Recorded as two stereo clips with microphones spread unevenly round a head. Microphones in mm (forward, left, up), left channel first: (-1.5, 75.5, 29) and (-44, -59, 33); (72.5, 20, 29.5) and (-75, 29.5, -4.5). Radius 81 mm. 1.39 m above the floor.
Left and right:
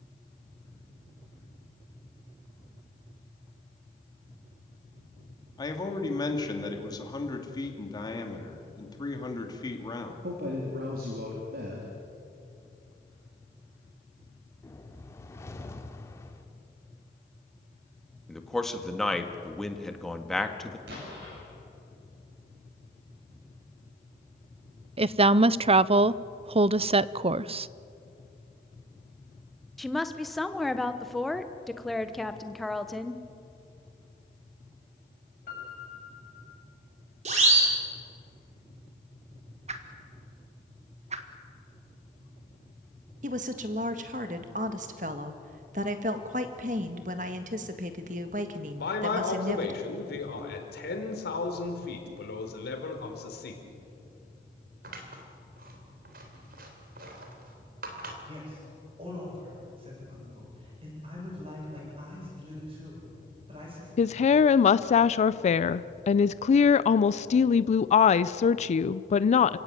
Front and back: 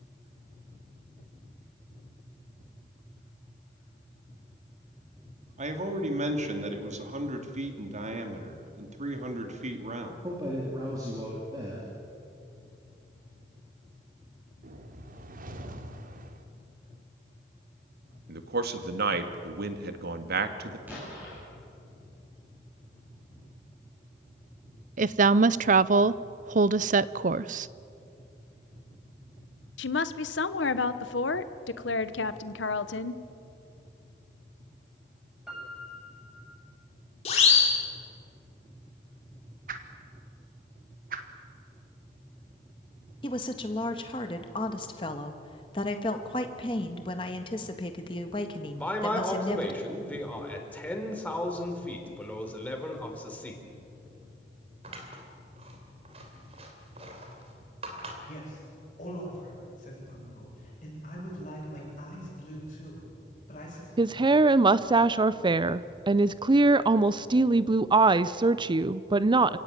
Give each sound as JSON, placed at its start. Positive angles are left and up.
{"t": 5.6, "sound": "a man speaking", "azimuth_deg": 135, "distance_m": 3.0}
{"t": 10.2, "sound": "a man speaking", "azimuth_deg": -115, "distance_m": 3.5}
{"t": 14.6, "sound": "a whoosh", "azimuth_deg": 145, "distance_m": 1.7}
{"t": 18.3, "sound": "a man speaking", "azimuth_deg": 160, "distance_m": 1.9}
{"t": 20.9, "sound": "an explosion", "azimuth_deg": -100, "distance_m": 8.0}
{"t": 25.0, "sound": "a woman speaking", "azimuth_deg": -155, "distance_m": 0.6}
{"t": 29.8, "sound": "a woman speaking", "azimuth_deg": -15, "distance_m": 1.1}
{"t": 35.5, "sound": "a piano", "azimuth_deg": 90, "distance_m": 7.5}
{"t": 37.2, "sound": "a siren", "azimuth_deg": -60, "distance_m": 4.0}
{"t": 39.7, "sound": "a whoosh", "azimuth_deg": -150, "distance_m": 1.8}
{"t": 43.2, "sound": "a woman speaking", "azimuth_deg": -65, "distance_m": 1.6}
{"t": 48.7, "sound": "a man speaking", "azimuth_deg": 75, "distance_m": 4.0}
{"t": 54.8, "sound": "scissors", "azimuth_deg": -125, "distance_m": 3.5}
{"t": 58.2, "sound": "a man speaking", "azimuth_deg": -50, "distance_m": 8.0}
{"t": 64.0, "sound": "a woman speaking", "azimuth_deg": 115, "distance_m": 0.5}